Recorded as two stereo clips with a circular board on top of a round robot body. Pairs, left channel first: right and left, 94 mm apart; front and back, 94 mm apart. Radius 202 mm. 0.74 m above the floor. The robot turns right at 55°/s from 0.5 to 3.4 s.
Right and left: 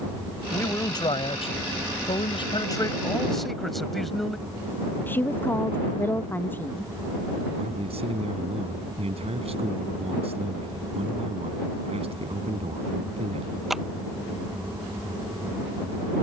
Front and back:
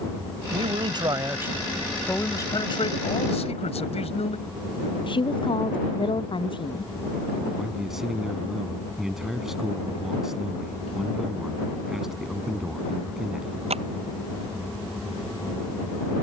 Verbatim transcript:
We will Dryad, for we must penetrate all the secrets of these newly... She was called Little Fun-Teen. While he was sitting there alone, the entire school would walk slowly, one by one, past the open door and looking in.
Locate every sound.
0.5 s a man speaking: 160° right; by 4.4 s straight ahead
5.1 s a woman speaking: 25° right
7.6 s a man speaking: 95° left
13.7 s a clap: 175° left